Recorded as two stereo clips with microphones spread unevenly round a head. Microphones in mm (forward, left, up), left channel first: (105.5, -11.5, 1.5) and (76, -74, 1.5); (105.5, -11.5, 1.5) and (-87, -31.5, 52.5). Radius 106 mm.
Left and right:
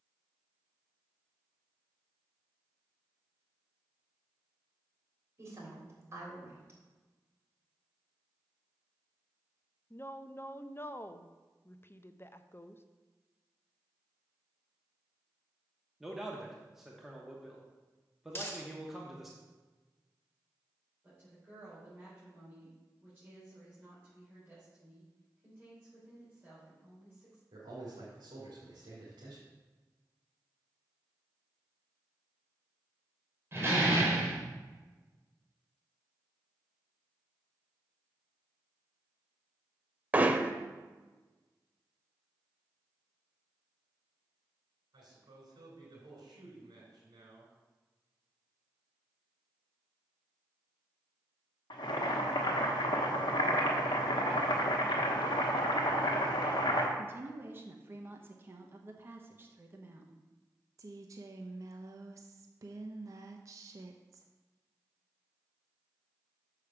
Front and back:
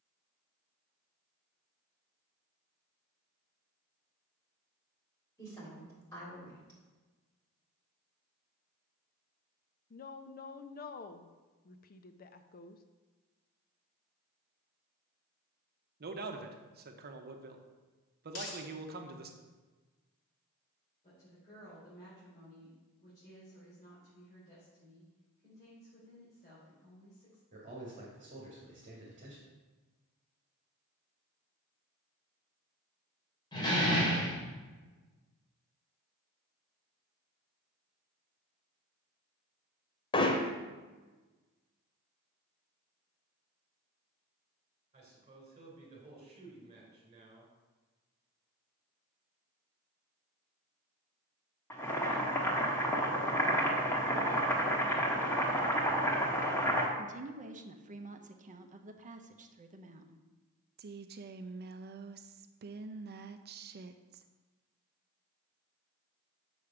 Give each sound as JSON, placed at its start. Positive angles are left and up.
{"t": 5.4, "sound": "a woman speaking", "azimuth_deg": -70, "distance_m": 3.5}
{"t": 9.9, "sound": "a woman speaking", "azimuth_deg": 15, "distance_m": 0.6}
{"t": 16.0, "sound": "a man speaking", "azimuth_deg": 160, "distance_m": 0.9}
{"t": 18.3, "sound": "a dropped coin", "azimuth_deg": 10, "distance_m": 1.8}
{"t": 21.0, "sound": "a woman speaking", "azimuth_deg": -45, "distance_m": 4.0}
{"t": 27.5, "sound": "a man speaking", "azimuth_deg": -120, "distance_m": 2.0}
{"t": 33.5, "sound": "a door slam", "azimuth_deg": -60, "distance_m": 3.0}
{"t": 40.1, "sound": "hammering", "azimuth_deg": -65, "distance_m": 0.7}
{"t": 44.9, "sound": "a man speaking", "azimuth_deg": -115, "distance_m": 3.5}
{"t": 51.7, "sound": "boiling", "azimuth_deg": 85, "distance_m": 0.9}
{"t": 57.0, "sound": "a woman speaking", "azimuth_deg": -130, "distance_m": 0.8}
{"t": 60.8, "sound": "a woman speaking", "azimuth_deg": -135, "distance_m": 0.5}